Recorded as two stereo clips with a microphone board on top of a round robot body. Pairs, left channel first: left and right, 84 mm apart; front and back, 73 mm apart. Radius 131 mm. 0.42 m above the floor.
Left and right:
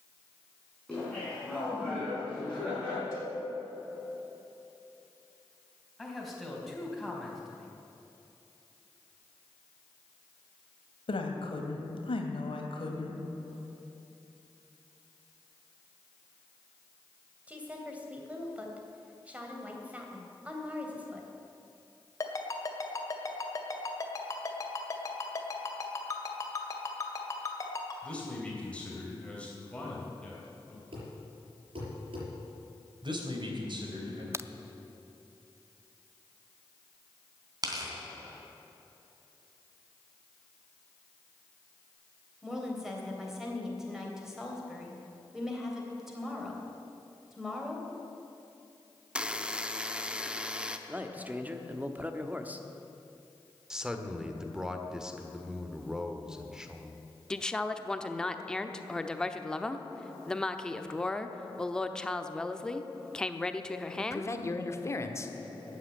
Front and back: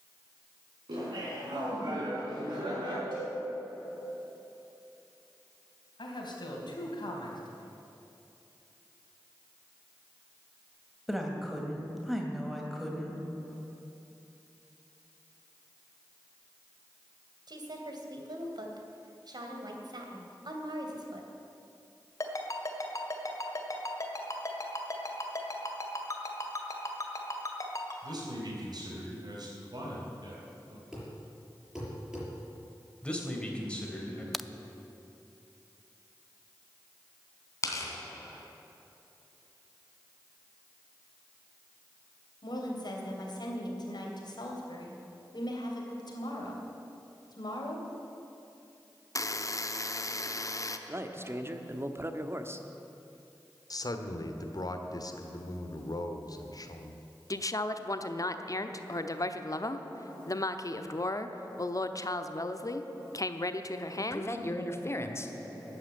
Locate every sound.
0.9 s laughter: 175° left, 5 m; by 3.0 s 175° right, 5.5 m
3.1 s a cowbell: 140° left, 5 m
6.0 s a man speaking: straight ahead, 3.5 m
11.1 s a woman speaking: 90° left, 2.5 m
17.5 s a woman speaking: 165° right, 2.5 m
22.2 s a ringtone: 40° left, 2.0 m
28.0 s a man speaking: 165° left, 3.5 m
30.9 s a thud: 95° right, 6.5 m
33.0 s a man speaking: 75° right, 3.5 m
34.3 s a crack: 90° right, 0.6 m
37.6 s tearing paper: 45° right, 3 m
42.4 s a woman speaking: 5° right, 3.5 m
49.1 s a buzzer: 15° right, 1.0 m
50.9 s a man speaking: 150° right, 1.2 m
53.7 s a man speaking: 10° right, 1.6 m
57.3 s a woman speaking: 10° left, 1.0 m
64.0 s a man speaking: 45° left, 1.5 m